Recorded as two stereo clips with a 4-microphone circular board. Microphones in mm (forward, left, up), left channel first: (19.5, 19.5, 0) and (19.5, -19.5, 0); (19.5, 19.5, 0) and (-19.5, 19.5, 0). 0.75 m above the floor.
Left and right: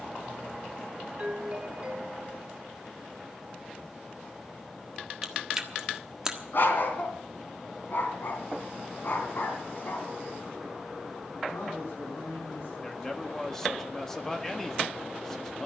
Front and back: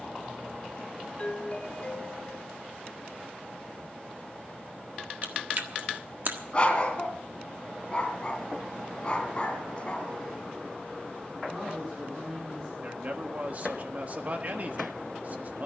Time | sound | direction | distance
1.2 | a doorbell | 35° right | 2 m
5.2 | chewing | 160° right | 1.5 m
6.5 | a dog barking | 60° left | 2.5 m
11.5 | a man speaking | 105° left | 6.5 m
12.8 | a man speaking | 170° left | 1.5 m